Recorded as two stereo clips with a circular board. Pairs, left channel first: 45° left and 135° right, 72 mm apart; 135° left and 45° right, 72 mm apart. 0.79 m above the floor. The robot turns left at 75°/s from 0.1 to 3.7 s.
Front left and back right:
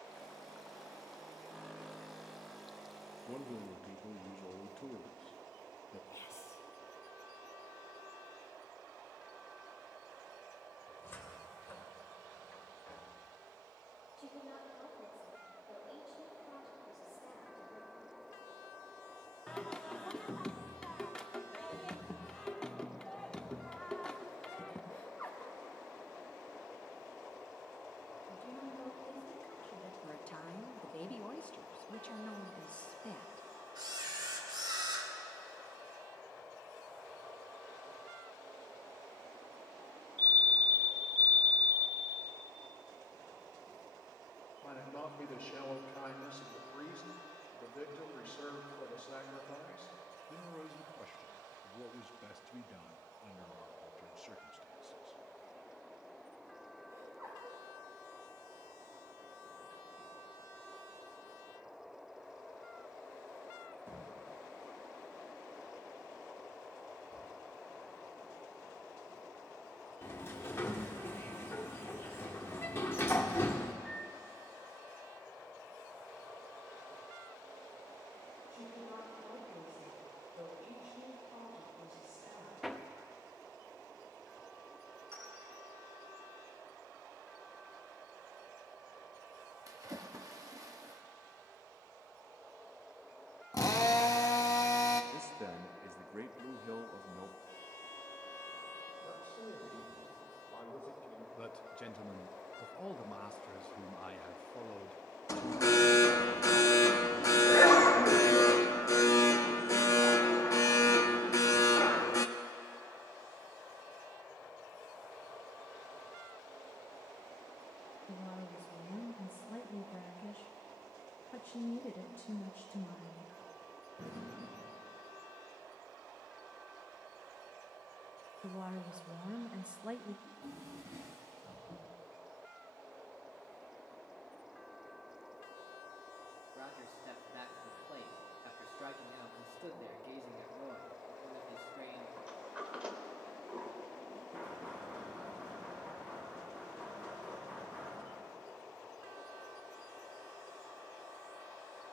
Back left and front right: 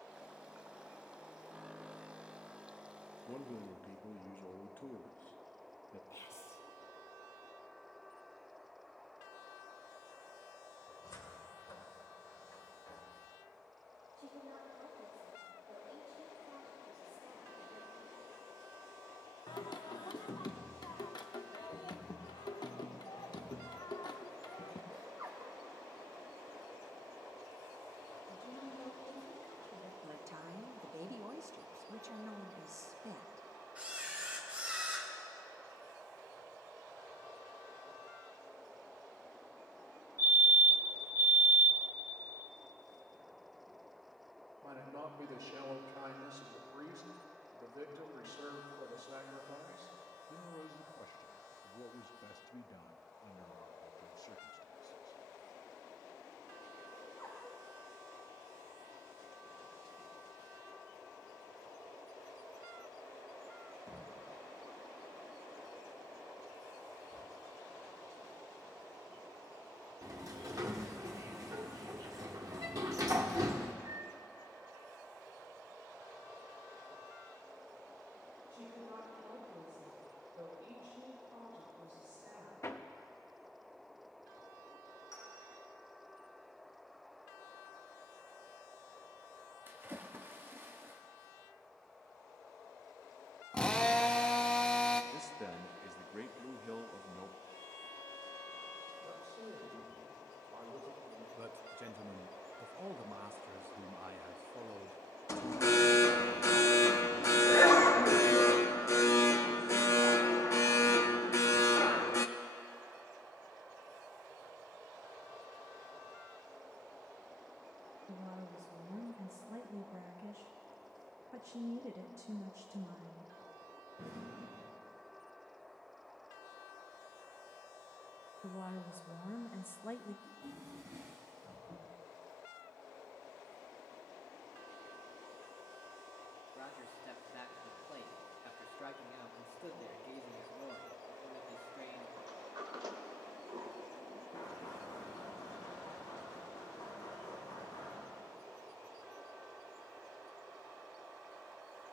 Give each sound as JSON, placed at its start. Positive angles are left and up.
{"t": 3.3, "sound": "a man speaking", "azimuth_deg": 150, "distance_m": 0.9}
{"t": 6.1, "sound": "whispering", "azimuth_deg": 90, "distance_m": 0.8}
{"t": 10.9, "sound": "a cupboard door", "azimuth_deg": 105, "distance_m": 2.5}
{"t": 14.2, "sound": "a woman speaking", "azimuth_deg": -50, "distance_m": 2.5}
{"t": 19.5, "sound": "singing", "azimuth_deg": 125, "distance_m": 0.6}
{"t": 24.9, "sound": "laughter", "azimuth_deg": -20, "distance_m": 2.0}
{"t": 28.3, "sound": "a woman speaking", "azimuth_deg": 115, "distance_m": 3.0}
{"t": 30.0, "sound": "a woman speaking", "azimuth_deg": -20, "distance_m": 0.8}
{"t": 33.8, "sound": "a camera shutter", "azimuth_deg": -115, "distance_m": 1.7}
{"t": 40.2, "sound": "a fire alarm", "azimuth_deg": -30, "distance_m": 2.0}
{"t": 44.6, "sound": "a man speaking", "azimuth_deg": -20, "distance_m": 3.5}
{"t": 50.3, "sound": "a man speaking", "azimuth_deg": 145, "distance_m": 0.7}
{"t": 56.9, "sound": "laughter", "azimuth_deg": -175, "distance_m": 5.5}
{"t": 63.9, "sound": "a thud", "azimuth_deg": -80, "distance_m": 7.5}
{"t": 70.0, "sound": "a sliding door", "azimuth_deg": -10, "distance_m": 1.2}
{"t": 73.8, "sound": "a microwave", "azimuth_deg": -50, "distance_m": 3.5}
{"t": 78.5, "sound": "a woman speaking", "azimuth_deg": -95, "distance_m": 4.5}
{"t": 82.6, "sound": "hammering", "azimuth_deg": 140, "distance_m": 0.9}
{"t": 85.1, "sound": "a clink", "azimuth_deg": 175, "distance_m": 5.5}
{"t": 89.7, "sound": "a splash", "azimuth_deg": -100, "distance_m": 0.9}
{"t": 93.5, "sound": "a drill", "azimuth_deg": 60, "distance_m": 0.9}
{"t": 95.1, "sound": "a man speaking", "azimuth_deg": -130, "distance_m": 0.8}
{"t": 97.5, "sound": "a violin", "azimuth_deg": 100, "distance_m": 1.2}
{"t": 99.0, "sound": "a man speaking", "azimuth_deg": -10, "distance_m": 3.5}
{"t": 101.4, "sound": "a man speaking", "azimuth_deg": -20, "distance_m": 0.6}
{"t": 105.3, "sound": "an alarm", "azimuth_deg": 90, "distance_m": 0.6}
{"t": 118.1, "sound": "a woman speaking", "azimuth_deg": -10, "distance_m": 0.9}
{"t": 124.0, "sound": "an explosion", "azimuth_deg": -95, "distance_m": 4.5}
{"t": 128.4, "sound": "a woman speaking", "azimuth_deg": 165, "distance_m": 0.7}
{"t": 130.2, "sound": "a drawer", "azimuth_deg": -90, "distance_m": 3.0}
{"t": 136.6, "sound": "a man speaking", "azimuth_deg": -175, "distance_m": 1.5}
{"t": 142.2, "sound": "a sliding door", "azimuth_deg": -60, "distance_m": 1.4}
{"t": 144.3, "sound": "knocking", "azimuth_deg": 160, "distance_m": 6.5}